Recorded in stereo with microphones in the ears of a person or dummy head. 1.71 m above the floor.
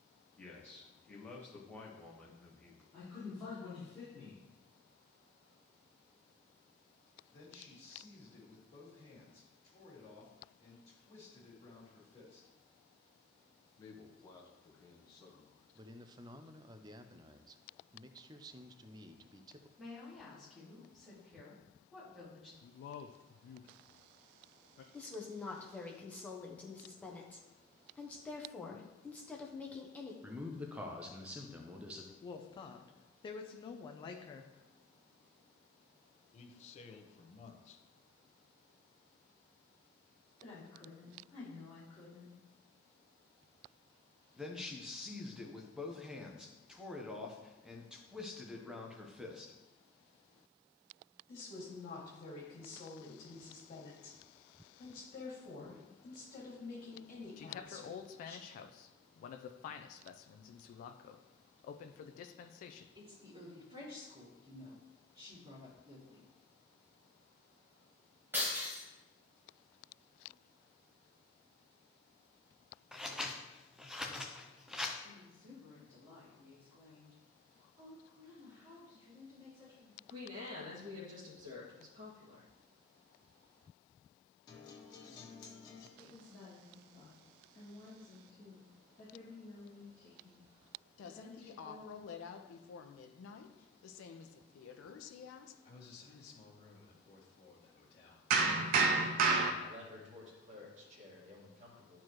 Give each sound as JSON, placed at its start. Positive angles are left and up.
{"t": 0.4, "sound": "a man speaking", "side_deg": 5, "distance_m": 1.5}
{"t": 2.9, "sound": "a man speaking", "side_deg": 5, "distance_m": 4.0}
{"t": 7.3, "sound": "a man speaking", "side_deg": 30, "distance_m": 3.0}
{"t": 13.8, "sound": "a man speaking", "side_deg": 20, "distance_m": 1.2}
{"t": 15.8, "sound": "a man speaking", "side_deg": -30, "distance_m": 0.6}
{"t": 19.8, "sound": "a woman speaking", "side_deg": 0, "distance_m": 2.5}
{"t": 22.6, "sound": "a man speaking", "side_deg": 65, "distance_m": 0.5}
{"t": 24.9, "sound": "a woman speaking", "side_deg": 5, "distance_m": 0.9}
{"t": 30.2, "sound": "a man speaking", "side_deg": -15, "distance_m": 0.7}
{"t": 32.2, "sound": "a woman speaking", "side_deg": 25, "distance_m": 0.6}
{"t": 36.3, "sound": "a man speaking", "side_deg": 40, "distance_m": 1.0}
{"t": 40.4, "sound": "a woman speaking", "side_deg": 20, "distance_m": 4.0}
{"t": 44.4, "sound": "a man speaking", "side_deg": -5, "distance_m": 0.9}
{"t": 51.3, "sound": "a woman speaking", "side_deg": 45, "distance_m": 2.5}
{"t": 57.4, "sound": "a man speaking", "side_deg": 45, "distance_m": 0.6}
{"t": 63.0, "sound": "a woman speaking", "side_deg": -30, "distance_m": 3.5}
{"t": 68.3, "sound": "breaking glass", "side_deg": -15, "distance_m": 3.0}
{"t": 72.9, "sound": "scissors", "side_deg": -5, "distance_m": 0.6}
{"t": 75.0, "sound": "a woman speaking", "side_deg": -20, "distance_m": 4.0}
{"t": 80.1, "sound": "a woman speaking", "side_deg": -60, "distance_m": 1.8}
{"t": 84.5, "sound": "a guitar", "side_deg": 25, "distance_m": 1.6}
{"t": 86.0, "sound": "a woman speaking", "side_deg": 20, "distance_m": 2.5}
{"t": 91.0, "sound": "a woman speaking", "side_deg": 80, "distance_m": 0.9}
{"t": 95.6, "sound": "a man speaking", "side_deg": 40, "distance_m": 1.7}
{"t": 98.3, "sound": "hammering", "side_deg": -55, "distance_m": 0.6}
{"t": 99.6, "sound": "a man speaking", "side_deg": -50, "distance_m": 1.9}